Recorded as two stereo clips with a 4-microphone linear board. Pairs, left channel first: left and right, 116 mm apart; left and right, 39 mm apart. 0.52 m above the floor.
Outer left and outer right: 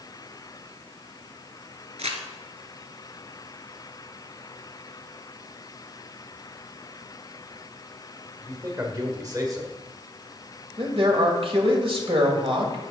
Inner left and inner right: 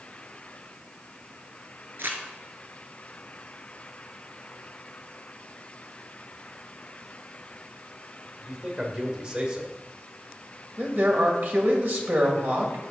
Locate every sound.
2.0 s crumpling: 70° right (ahead or behind), 1.4 m
8.4 s a man speaking: 30° right (ahead or behind), 2 m
10.8 s a man speaking: 55° right (ahead or behind), 2 m